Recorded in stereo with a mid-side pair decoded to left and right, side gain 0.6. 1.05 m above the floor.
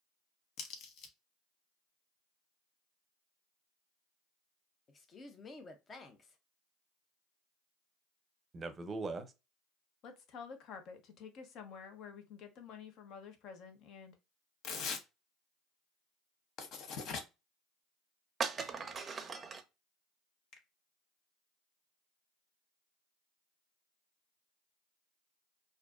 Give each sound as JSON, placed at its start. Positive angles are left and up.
{"t": 0.6, "sound": "a crack", "azimuth_deg": 60, "distance_m": 0.8}
{"t": 4.9, "sound": "a woman speaking", "azimuth_deg": 30, "distance_m": 0.6}
{"t": 8.5, "sound": "a man speaking", "azimuth_deg": -30, "distance_m": 0.6}
{"t": 10.0, "sound": "a woman speaking", "azimuth_deg": 60, "distance_m": 0.8}
{"t": 14.6, "sound": "tearing paper", "azimuth_deg": 60, "distance_m": 0.7}
{"t": 16.6, "sound": "writing", "azimuth_deg": 55, "distance_m": 0.7}
{"t": 18.4, "sound": "breaking glass", "azimuth_deg": -35, "distance_m": 0.5}
{"t": 20.5, "sound": "a finger snap", "azimuth_deg": 70, "distance_m": 0.8}